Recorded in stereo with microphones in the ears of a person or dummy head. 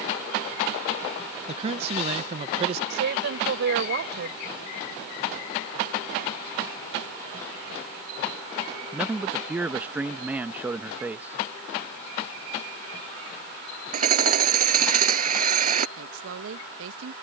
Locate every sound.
1.5 s a man speaking: 35° right (ahead or behind)
2.9 s a woman speaking: 60° right (ahead or behind)
8.9 s a man speaking: 5° right (ahead or behind)
13.9 s hammering: 40° right (ahead or behind)
16.0 s a woman speaking: 80° right